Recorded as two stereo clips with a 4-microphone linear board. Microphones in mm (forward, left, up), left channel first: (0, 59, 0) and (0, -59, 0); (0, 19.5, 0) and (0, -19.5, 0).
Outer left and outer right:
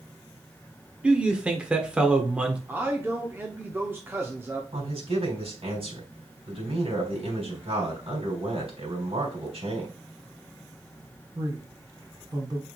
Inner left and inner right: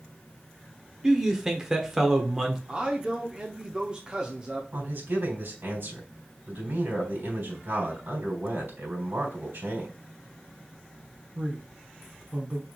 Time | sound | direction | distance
1.0 | a man speaking | 10° right (ahead or behind) | 1.4 m
2.7 | a man speaking | 20° right (ahead or behind) | 0.8 m
4.7 | a man speaking | 55° right (ahead or behind) | 3.5 m
11.3 | a man speaking | 30° right (ahead or behind) | 1.8 m